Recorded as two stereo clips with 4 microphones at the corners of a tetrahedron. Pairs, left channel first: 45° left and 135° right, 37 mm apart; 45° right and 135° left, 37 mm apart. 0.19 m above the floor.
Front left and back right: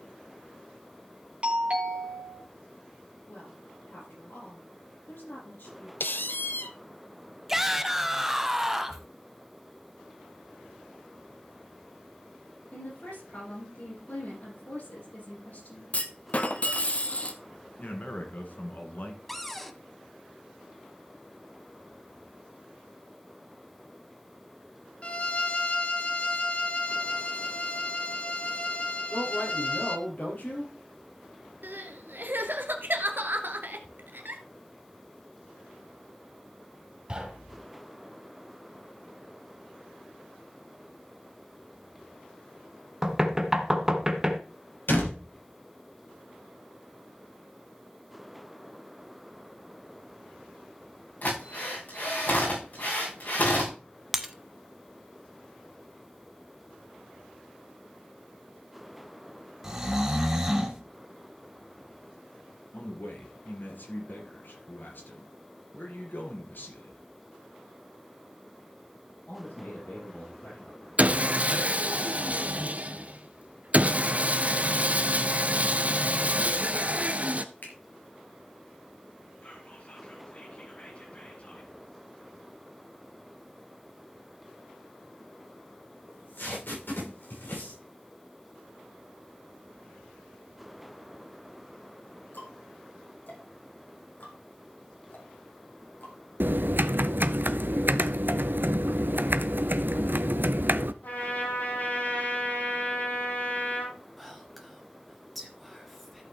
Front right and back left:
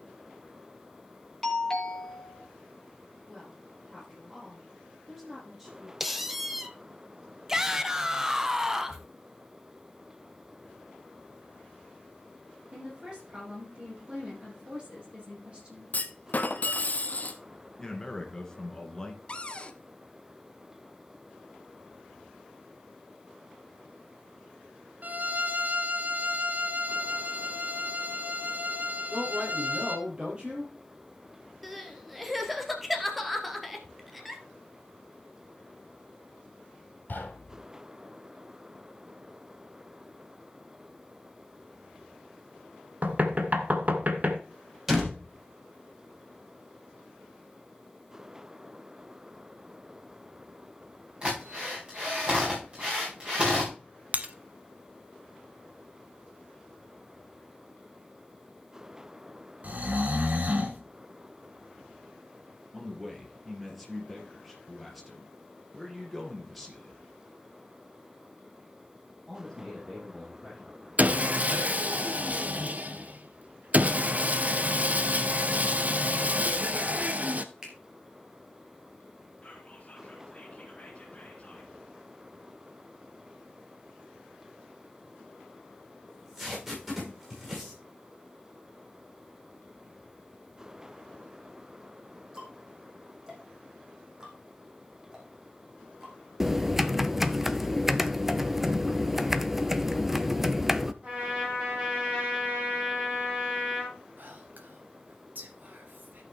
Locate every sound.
1.4 s a doorbell: 115° right, 2.5 m
3.3 s a woman speaking: 55° left, 5.5 m
6.0 s a squeak: 50° left, 0.7 m
7.5 s a shout: 175° left, 1.0 m
12.7 s a woman speaking: 75° left, 8 m
15.9 s a clunk: 5° right, 1.0 m
17.8 s a man speaking: 25° left, 2.5 m
19.3 s a cupboard door: 40° right, 1.0 m
25.0 s a violin: 95° left, 1.0 m
29.1 s a man speaking: 75° left, 5.5 m
31.6 s crying: 135° right, 1.3 m
37.1 s knocking: 75° right, 3.5 m
43.0 s knocking: 155° left, 1.2 m
44.9 s a door slam: 55° left, 4 m
51.2 s a drill: 75° left, 8 m
54.1 s breaking glass: 145° left, 0.9 m
59.6 s snoring: 150° left, 1.8 m
62.7 s a man speaking: 45° left, 3.5 m
69.3 s a man speaking: 55° left, 5 m
71.0 s sawing: 175° left, 0.7 m
77.6 s a finger snap: 65° left, 3.5 m
79.4 s whispering: 10° left, 2 m
86.1 s tape being pulled: 55° left, 8.5 m
92.3 s ticking: 65° left, 4 m
96.4 s typing on a keyboard: 145° right, 0.5 m
101.0 s a trumpet: 75° left, 9 m
104.2 s whispering: 130° left, 2.5 m